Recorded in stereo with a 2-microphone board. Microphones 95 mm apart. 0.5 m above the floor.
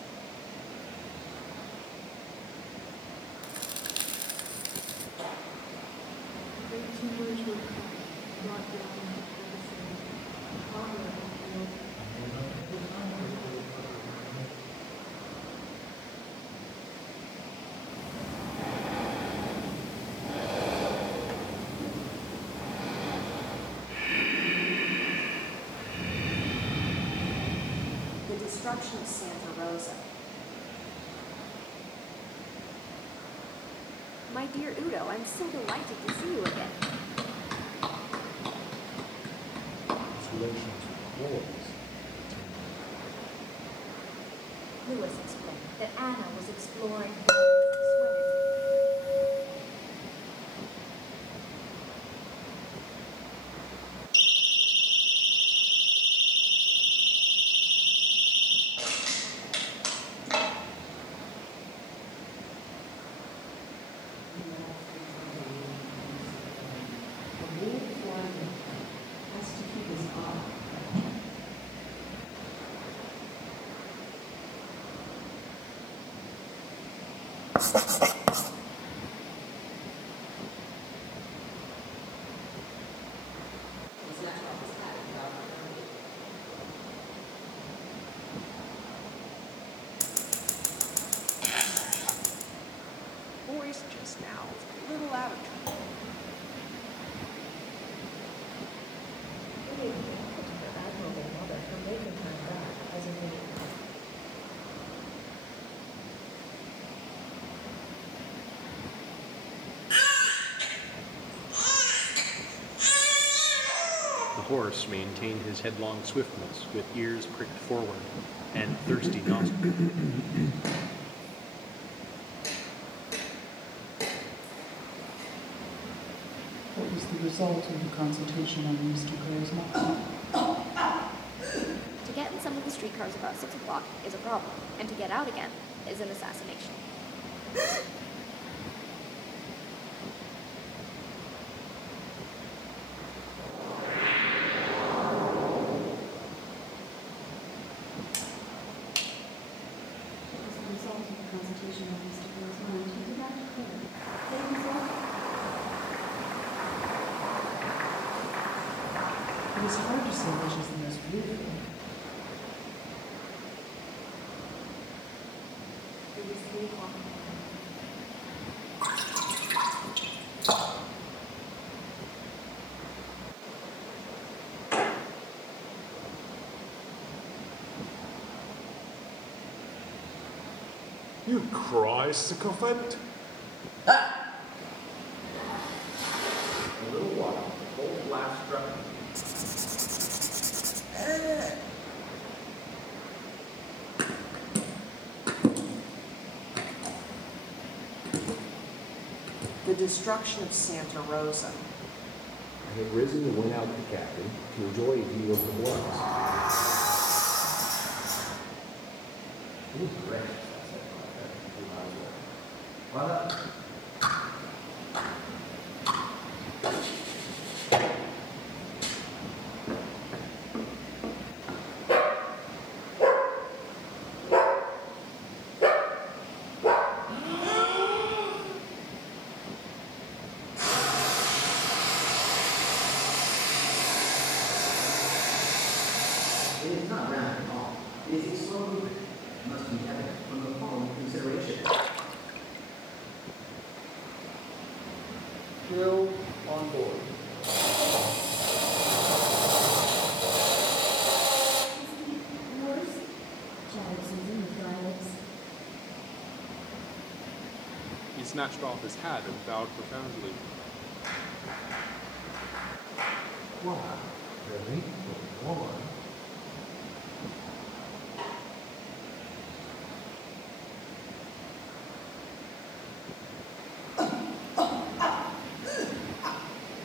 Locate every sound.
3.4 s a crack: 55° right (ahead or behind), 0.7 m
5.2 s a gunshot: 85° right, 4 m
6.7 s a woman speaking: 15° left (ahead or behind), 5 m
12.0 s a man speaking: 80° left, 7 m
17.9 s breathing: 5° right (ahead or behind), 3 m
23.9 s breathing: 15° left (ahead or behind), 9 m
28.3 s a woman speaking: 30° left (ahead or behind), 1.3 m
34.3 s a woman speaking: 20° left (ahead or behind), 0.9 m
35.7 s a clap: 5° left (ahead or behind), 3 m
40.1 s a man speaking: 60° left (ahead or behind), 1.9 m
44.9 s a woman speaking: 35° right (ahead or behind), 1.8 m
47.3 s a chime: 40° left (ahead or behind), 0.5 m
54.1 s a siren: 40° left (ahead or behind), 8.5 m; by 58.7 s 55° left (ahead or behind), 6.5 m
58.8 s crushing: 10° left (ahead or behind), 5.5 m
64.3 s a man speaking: 50° left (ahead or behind), 9 m
67.4 s a man speaking: 75° left (ahead or behind), 8.5 m
70.9 s a whoosh: 85° right, 1.2 m
77.5 s writing: 35° right (ahead or behind), 0.6 m
84.0 s a man speaking: 75° left (ahead or behind), 8 m
90.0 s scissors: 40° left (ahead or behind), 1.4 m
91.4 s a zipper: 10° left (ahead or behind), 1.0 m
93.5 s a woman speaking: 5° left (ahead or behind), 1.0 m
95.7 s a clunk: 45° left (ahead or behind), 1.2 m
99.7 s a woman speaking: 55° left (ahead or behind), 2.5 m
103.6 s an explosion: 35° right (ahead or behind), 2.5 m
109.9 s a baby crying: 70° left (ahead or behind), 5 m
114.3 s a man speaking: 10° left (ahead or behind), 0.7 m
118.5 s a cough: 35° left (ahead or behind), 0.7 m
120.6 s chopping: 35° left (ahead or behind), 7.5 m
126.8 s a woman speaking: 70° right (ahead or behind), 2.5 m
129.7 s a shout: 10° left (ahead or behind), 8.5 m
132.1 s a woman speaking: centre (ahead or behind), 0.9 m
137.5 s a gasp: 25° right (ahead or behind), 0.7 m
143.4 s a whoosh: 80° right, 4 m
148.1 s a finger snap: 45° right (ahead or behind), 2.0 m
150.3 s a woman speaking: 70° left (ahead or behind), 4.5 m
153.9 s boiling: 15° right (ahead or behind), 8.5 m
159.5 s a woman speaking: 70° left (ahead or behind), 4 m
166.2 s a woman speaking: 15° left (ahead or behind), 2 m
168.8 s dripping: 60° right (ahead or behind), 5 m
174.7 s a gunshot: 25° left (ahead or behind), 1.1 m
181.3 s a man speaking: 50° right (ahead or behind), 1.0 m
183.9 s a shout: 45° right (ahead or behind), 2.5 m
185.3 s a toilet flushing: 70° left (ahead or behind), 5.5 m
186.8 s a man speaking: 25° right (ahead or behind), 6 m
189.2 s writing: 30° right (ahead or behind), 0.6 m
190.9 s a squeak: 35° right (ahead or behind), 1.9 m
194.0 s a thud: 60° right (ahead or behind), 1.9 m
199.7 s a woman speaking: 20° left (ahead or behind), 1.3 m
202.7 s a man speaking: 40° left (ahead or behind), 1.2 m
205.3 s a sliding door: 40° left (ahead or behind), 3.5 m
209.7 s a man speaking: 35° right (ahead or behind), 4.5 m
213.3 s a clap: 85° left, 8.5 m
219.7 s footsteps: 20° right (ahead or behind), 5 m; by 222.1 s 5° left (ahead or behind), 4.5 m
221.9 s a dog barking: 75° left (ahead or behind), 5 m
227.1 s a gasp: 55° right (ahead or behind), 1.6 m
230.6 s frying: 30° left (ahead or behind), 9.5 m
236.6 s a man speaking: 15° right (ahead or behind), 5.5 m
241.6 s a splash: 65° left (ahead or behind), 0.8 m
245.7 s a drill: 65° right (ahead or behind), 1.6 m
251.8 s a woman speaking: 60° left (ahead or behind), 5.5 m
258.2 s a man speaking: 5° right (ahead or behind), 0.7 m
261.0 s a clap: 35° left (ahead or behind), 8.5 m
263.6 s a man speaking: 25° right (ahead or behind), 3.5 m
268.2 s a snare drum: 10° left (ahead or behind), 9.5 m
274.0 s a shout: 40° left (ahead or behind), 2.5 m